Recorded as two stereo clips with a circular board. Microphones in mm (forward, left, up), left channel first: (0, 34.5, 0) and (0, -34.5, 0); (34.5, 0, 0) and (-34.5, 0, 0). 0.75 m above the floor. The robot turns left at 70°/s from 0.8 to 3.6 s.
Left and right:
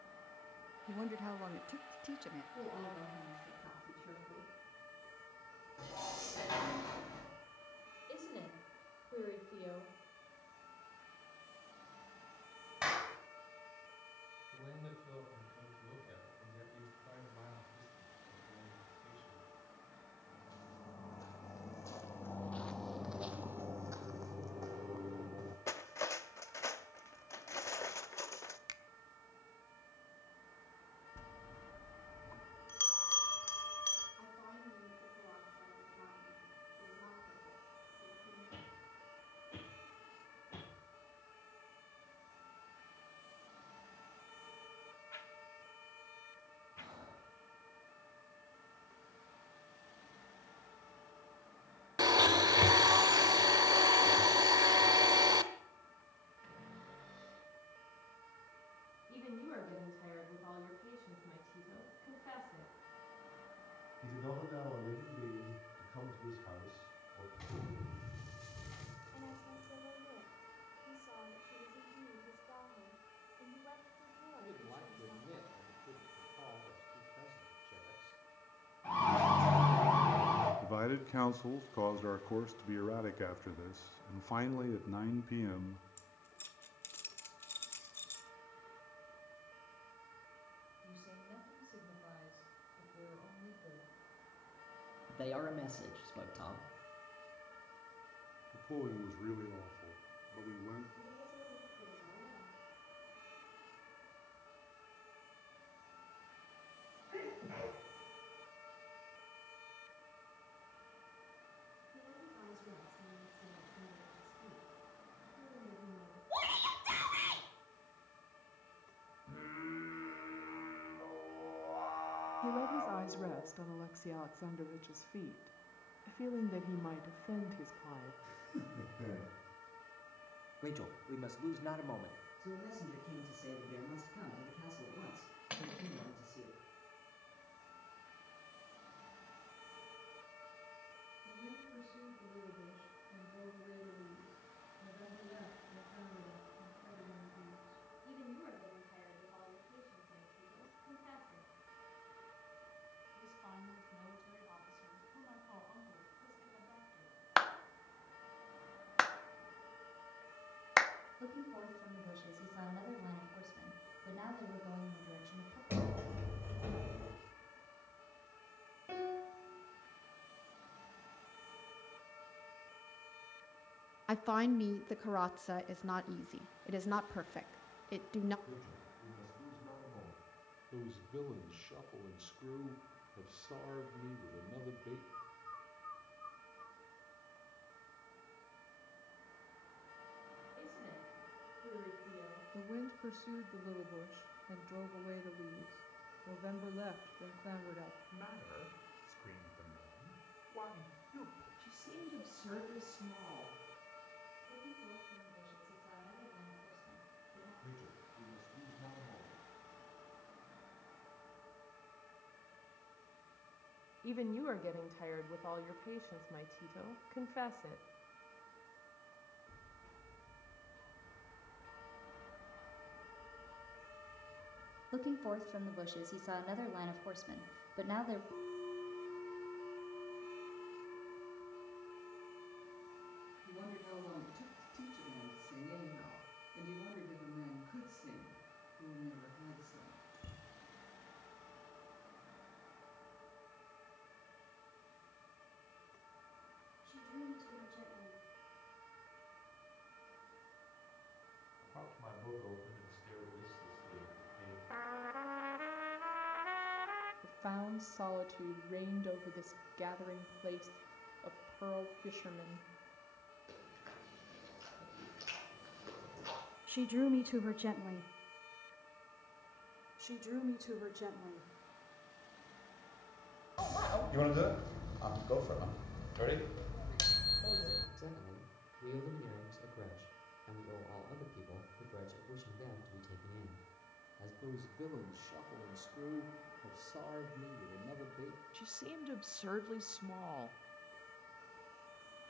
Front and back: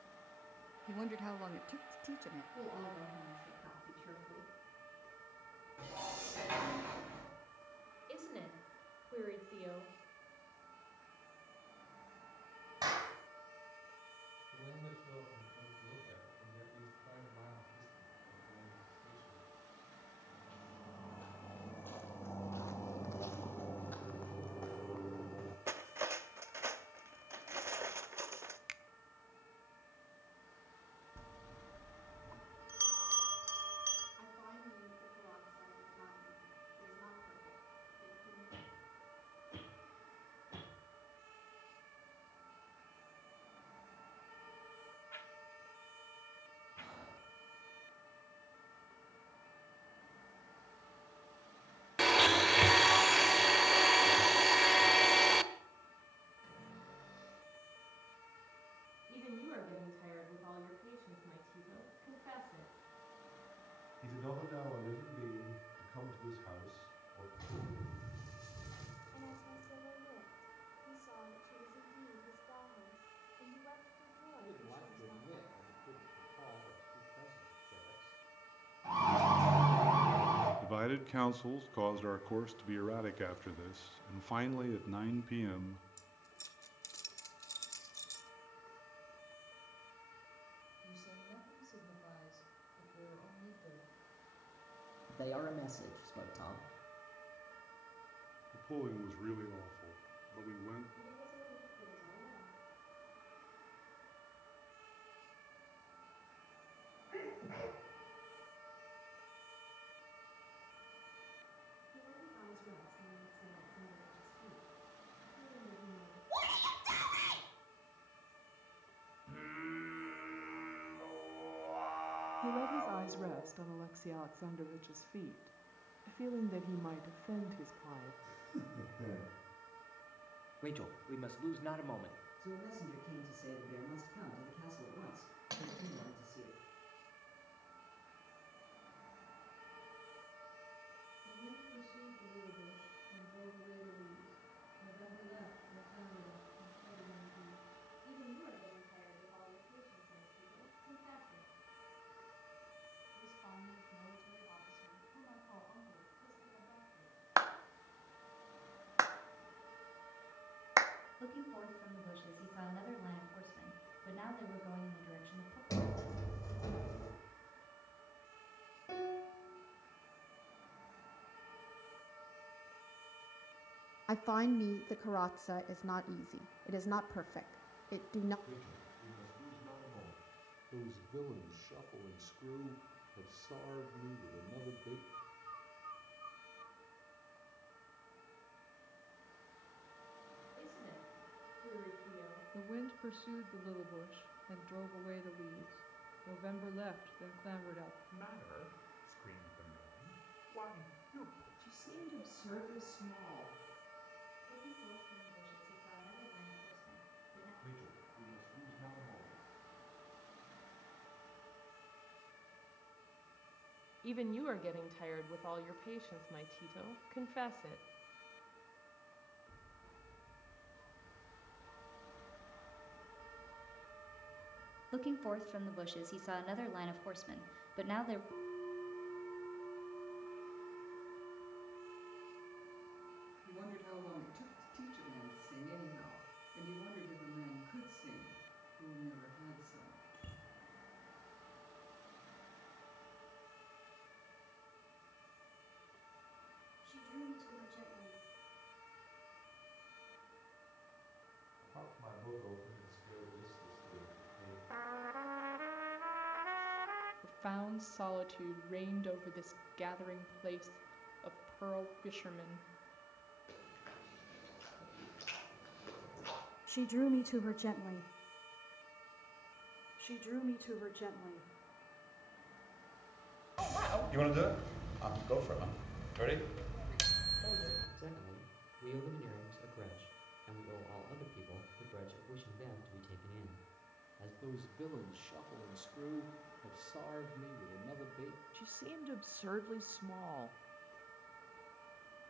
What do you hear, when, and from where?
0.9 s a woman speaking: 70° right, 0.9 m; by 2.4 s straight behind, 0.9 m
2.5 s a woman speaking: straight behind, 10 m; by 4.5 s 105° left, 10 m
5.8 s dishes clattering: 120° left, 6 m
8.1 s a woman speaking: 100° left, 3 m
12.8 s a clap: 170° right, 5 m
14.5 s a man speaking: straight behind, 4.5 m
20.3 s footsteps: 70° left, 2.5 m; by 25.6 s 80° right, 2.5 m
25.7 s cutlery clinking: 135° left, 0.8 m
28.7 s a finger snap: 100° right, 0.6 m
31.2 s a bell: 135° left, 1.5 m
34.2 s a woman speaking: 90° left, 7 m
38.5 s a whoosh: 140° left, 6.5 m
45.1 s a whoosh: 50° left, 1.3 m
46.8 s breathing: 95° right, 3 m
52.0 s a blender: 90° right, 0.9 m
56.4 s a cupboard door: 5° left, 5.5 m
59.1 s a woman speaking: 130° left, 8.5 m
64.0 s a man speaking: 90° left, 5 m
67.3 s an explosion: 5° left, 6 m
69.1 s a woman speaking: 40° left, 3 m
74.4 s a man speaking: straight ahead, 2 m
78.8 s a siren: 150° left, 9 m; by 80.5 s 145° left, 7.5 m
80.6 s a man speaking: 90° left, 0.9 m
86.0 s keys jangling: 35° left, 1.0 m
90.8 s a woman speaking: 25° right, 3 m
95.1 s a man speaking: 20° left, 1.7 m
98.5 s a man speaking: 95° left, 1.6 m
101.0 s a woman speaking: 105° left, 10 m
107.1 s a sneeze: 35° right, 5 m
111.9 s a woman speaking: 70° right, 7 m
116.3 s a shout: 145° right, 2 m
119.3 s singing: 90° left, 3.5 m
122.4 s a woman speaking: 135° left, 1.2 m
128.2 s laughter: 145° left, 7.5 m
130.6 s a man speaking: 65° left, 1.7 m
132.4 s a man speaking: 135° left, 7.5 m
135.5 s cutlery clinking: 160° right, 1.9 m
141.2 s a woman speaking: 150° left, 9.5 m
148.0 s a woman speaking: 155° left, 8 m
153.2 s a woman speaking: 10° right, 5 m
157.4 s a clap: 170° left, 1.0 m
161.2 s a woman speaking: 65° right, 4.5 m
165.7 s a sliding door: 30° right, 2.5 m
168.9 s a piano: 35° right, 3.5 m
174.1 s a woman speaking: 5° left, 0.7 m
178.5 s a man speaking: 105° left, 6 m
180.7 s a man speaking: 165° right, 1.9 m
185.1 s a bird: 150° left, 1.6 m
190.6 s a woman speaking: 30° right, 4.5 m
192.5 s a woman speaking: 120° right, 1.2 m
198.1 s a man speaking: 45° left, 2.5 m
201.6 s a woman speaking: 15° right, 8 m
204.5 s a woman speaking: 85° right, 6.5 m
207.6 s a man speaking: 115° left, 5.5 m
214.0 s a woman speaking: 75° left, 1.1 m
219.5 s ticking: 145° left, 9 m
224.9 s a woman speaking: 100° right, 1.5 m
228.3 s a bell: 40° left, 1.0 m
233.4 s a woman speaking: 110° left, 10 m
240.1 s a bicycle bell: 65° left, 5 m
246.8 s a woman speaking: 90° left, 7 m
251.6 s a man speaking: 160° left, 5.5 m
254.7 s a trumpet: 145° right, 0.6 m
257.2 s a woman speaking: 90° right, 1.4 m
263.5 s chewing: 50° right, 6 m
266.7 s a woman speaking: 35° right, 0.9 m
270.0 s a woman speaking: 60° right, 1.7 m
273.6 s a bicycle bell: 95° left, 2.5 m
278.0 s a man speaking: 110° left, 3 m
284.4 s a man speaking: 105° right, 2.0 m
288.5 s a woman speaking: 155° right, 0.6 m